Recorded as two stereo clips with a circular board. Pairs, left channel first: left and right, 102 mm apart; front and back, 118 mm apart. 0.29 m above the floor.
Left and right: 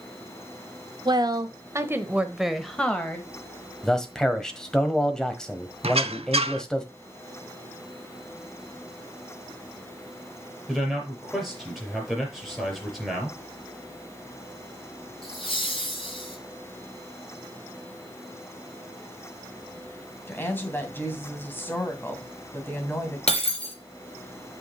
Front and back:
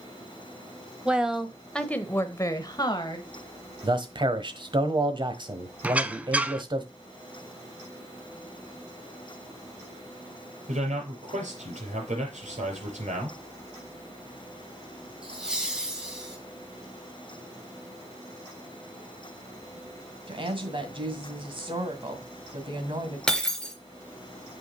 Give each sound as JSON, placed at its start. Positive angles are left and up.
{"t": 1.1, "sound": "a woman speaking", "azimuth_deg": -100, "distance_m": 1.2}
{"t": 3.8, "sound": "a man speaking", "azimuth_deg": 170, "distance_m": 1.4}
{"t": 5.8, "sound": "a squeak", "azimuth_deg": -100, "distance_m": 0.6}
{"t": 10.7, "sound": "a man speaking", "azimuth_deg": 180, "distance_m": 5.0}
{"t": 15.2, "sound": "laughter", "azimuth_deg": 100, "distance_m": 2.5}
{"t": 20.3, "sound": "a woman speaking", "azimuth_deg": 155, "distance_m": 2.5}
{"t": 23.3, "sound": "breaking glass", "azimuth_deg": 85, "distance_m": 3.0}